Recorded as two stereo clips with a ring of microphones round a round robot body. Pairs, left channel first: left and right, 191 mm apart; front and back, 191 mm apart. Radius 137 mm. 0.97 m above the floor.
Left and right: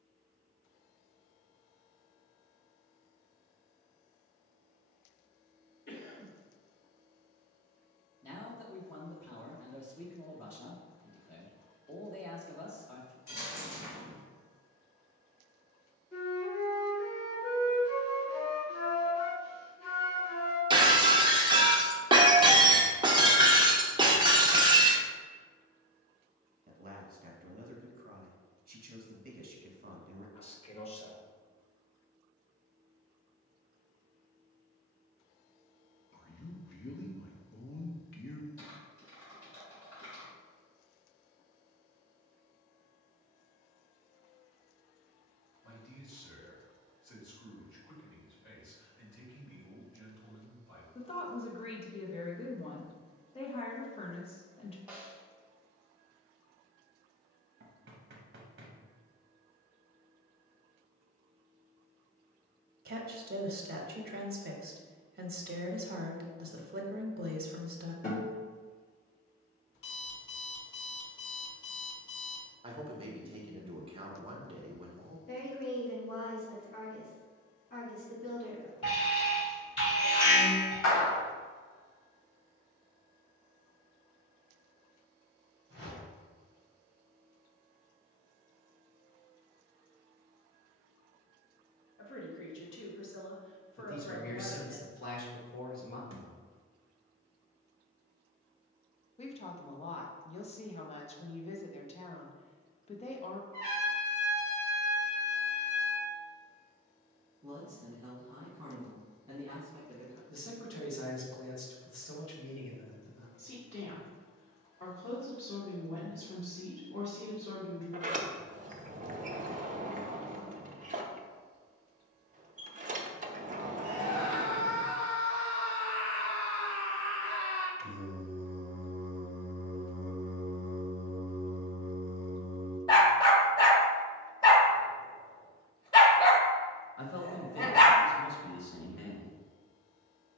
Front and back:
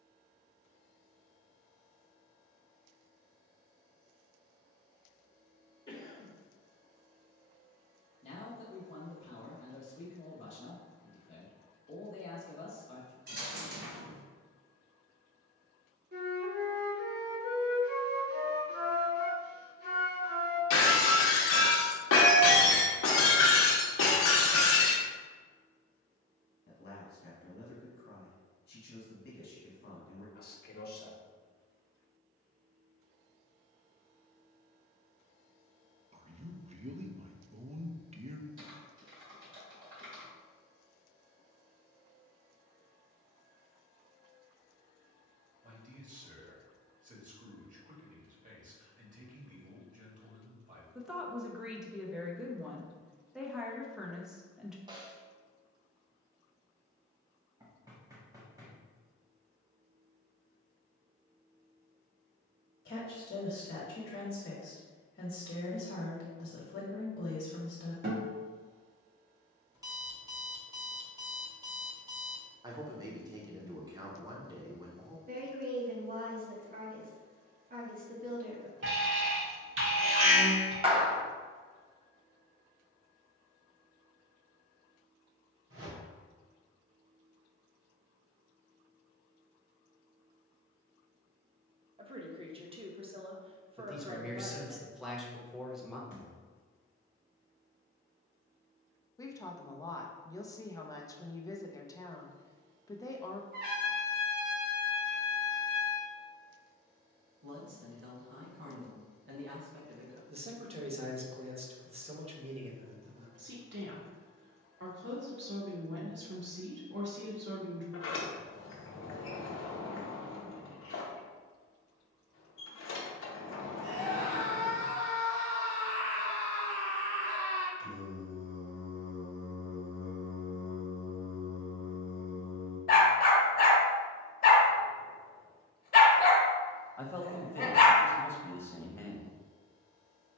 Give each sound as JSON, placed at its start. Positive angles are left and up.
{"t": 5.9, "sound": "a cough", "azimuth_deg": 65, "distance_m": 1.1}
{"t": 8.2, "sound": "a man speaking", "azimuth_deg": 20, "distance_m": 0.9}
{"t": 13.3, "sound": "a dropped coin", "azimuth_deg": 150, "distance_m": 1.6}
{"t": 16.1, "sound": "a flute", "azimuth_deg": 175, "distance_m": 1.2}
{"t": 20.7, "sound": "breaking glass", "azimuth_deg": -20, "distance_m": 0.7}
{"t": 26.7, "sound": "a man speaking", "azimuth_deg": -50, "distance_m": 1.1}
{"t": 30.4, "sound": "a man speaking", "azimuth_deg": 35, "distance_m": 1.1}
{"t": 36.1, "sound": "a man speaking", "azimuth_deg": 125, "distance_m": 0.7}
{"t": 38.6, "sound": "typing on a keyboard", "azimuth_deg": 165, "distance_m": 1.9}
{"t": 45.6, "sound": "a man speaking", "azimuth_deg": 135, "distance_m": 1.7}
{"t": 51.0, "sound": "a woman speaking", "azimuth_deg": 95, "distance_m": 0.7}
{"t": 54.9, "sound": "a snare drum", "azimuth_deg": -160, "distance_m": 0.6}
{"t": 57.6, "sound": "knocking", "azimuth_deg": -110, "distance_m": 0.7}
{"t": 62.9, "sound": "a woman speaking", "azimuth_deg": -50, "distance_m": 0.9}
{"t": 68.0, "sound": "a guitar", "azimuth_deg": 150, "distance_m": 1.8}
{"t": 69.7, "sound": "an alarm clock", "azimuth_deg": 105, "distance_m": 0.9}
{"t": 72.6, "sound": "a man speaking", "azimuth_deg": -125, "distance_m": 0.6}
{"t": 75.3, "sound": "a woman speaking", "azimuth_deg": 145, "distance_m": 1.4}
{"t": 78.8, "sound": "an alarm", "azimuth_deg": 160, "distance_m": 1.5}
{"t": 80.8, "sound": "a clap", "azimuth_deg": 115, "distance_m": 1.0}
{"t": 85.7, "sound": "a whoosh", "azimuth_deg": 175, "distance_m": 1.8}
{"t": 92.0, "sound": "a woman speaking", "azimuth_deg": 120, "distance_m": 1.0}
{"t": 93.8, "sound": "a man speaking", "azimuth_deg": 95, "distance_m": 1.2}
{"t": 96.1, "sound": "a thud", "azimuth_deg": -115, "distance_m": 0.5}
{"t": 99.2, "sound": "a woman speaking", "azimuth_deg": 65, "distance_m": 0.7}
{"t": 103.5, "sound": "a trumpet", "azimuth_deg": 165, "distance_m": 1.3}
{"t": 107.4, "sound": "a man speaking", "azimuth_deg": -165, "distance_m": 1.2}
{"t": 110.3, "sound": "a man speaking", "azimuth_deg": 120, "distance_m": 1.2}
{"t": 113.4, "sound": "a woman speaking", "azimuth_deg": 155, "distance_m": 1.6}
{"t": 117.9, "sound": "a sliding door", "azimuth_deg": -35, "distance_m": 0.7}
{"t": 123.8, "sound": "a scream", "azimuth_deg": 160, "distance_m": 1.7}
{"t": 127.8, "sound": "singing", "azimuth_deg": -50, "distance_m": 1.0}
{"t": 132.9, "sound": "a dog barking", "azimuth_deg": 25, "distance_m": 1.0}
{"t": 137.0, "sound": "a man speaking", "azimuth_deg": 80, "distance_m": 1.2}